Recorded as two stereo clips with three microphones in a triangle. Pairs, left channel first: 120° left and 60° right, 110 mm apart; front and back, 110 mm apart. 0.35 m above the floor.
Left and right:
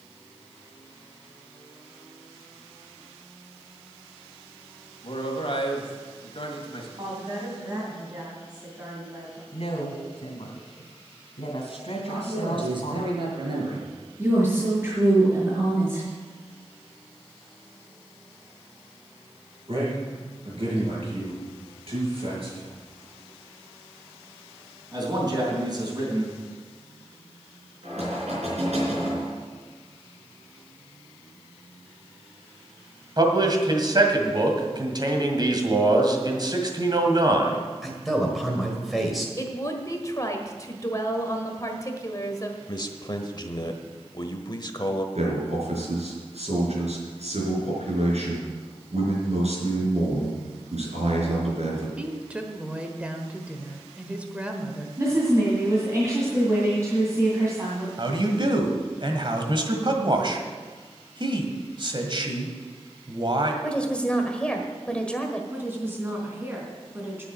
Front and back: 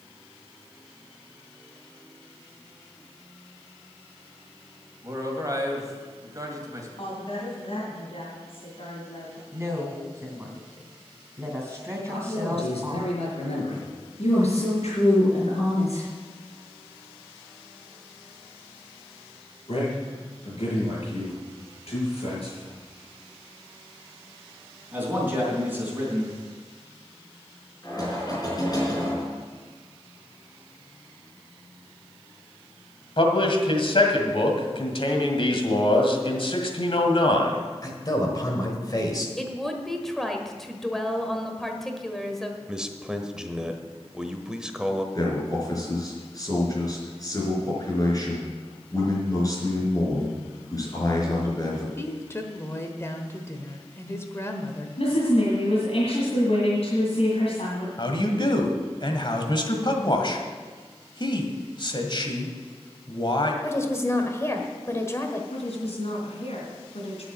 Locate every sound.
5.0 s a man speaking: 130° left, 2 m
7.0 s a woman speaking: 20° right, 3 m
9.5 s a woman speaking: 115° left, 3 m
12.1 s a man speaking: 20° right, 4.5 m
14.2 s a woman speaking: 5° right, 4 m
19.7 s a man speaking: 30° right, 6.5 m
24.9 s a man speaking: 110° right, 4 m
27.8 s knocking: 55° right, 4.5 m
33.2 s a man speaking: 20° right, 1.9 m
37.8 s a man speaking: 30° left, 1.8 m
39.4 s a woman speaking: 85° left, 1.4 m
42.7 s a man speaking: 100° left, 1.1 m
45.1 s a man speaking: 55° right, 4.5 m
52.0 s a woman speaking: straight ahead, 1.2 m
55.0 s a woman speaking: straight ahead, 2 m
58.0 s a man speaking: 30° right, 1.7 m
63.6 s a woman speaking: 45° left, 1.4 m
65.5 s a woman speaking: 10° left, 3 m